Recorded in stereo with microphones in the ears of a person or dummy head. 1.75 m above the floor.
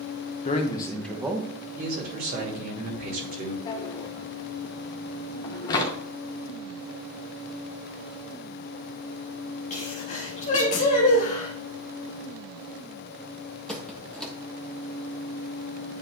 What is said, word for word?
During this interval, he is at her side again in a pace or two.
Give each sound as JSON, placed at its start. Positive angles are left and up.
{"t": 0.5, "sound": "a man speaking", "side_deg": 40, "distance_m": 1.2}
{"t": 1.8, "sound": "a man speaking", "side_deg": -50, "distance_m": 3.0}
{"t": 3.7, "sound": "a drawer", "side_deg": 20, "distance_m": 0.9}
{"t": 9.7, "sound": "a sneeze", "side_deg": 35, "distance_m": 0.9}
{"t": 13.7, "sound": "a squeak", "side_deg": 0, "distance_m": 1.4}